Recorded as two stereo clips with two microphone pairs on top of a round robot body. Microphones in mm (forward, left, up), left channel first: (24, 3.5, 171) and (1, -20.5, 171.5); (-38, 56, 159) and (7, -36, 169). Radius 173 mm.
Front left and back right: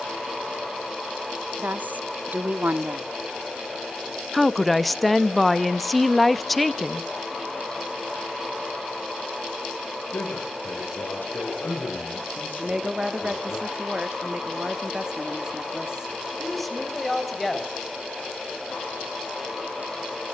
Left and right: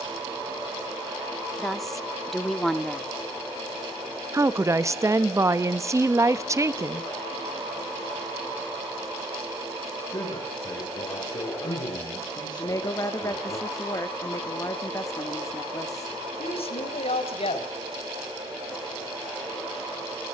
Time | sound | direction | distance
1.6 | a woman speaking | 160° right | 1.1 m
4.3 | a woman speaking | 35° right | 1.2 m
10.1 | a man speaking | 65° left | 9 m
12.6 | a woman speaking | 160° left | 1.7 m
16.4 | a woman speaking | 130° left | 3.5 m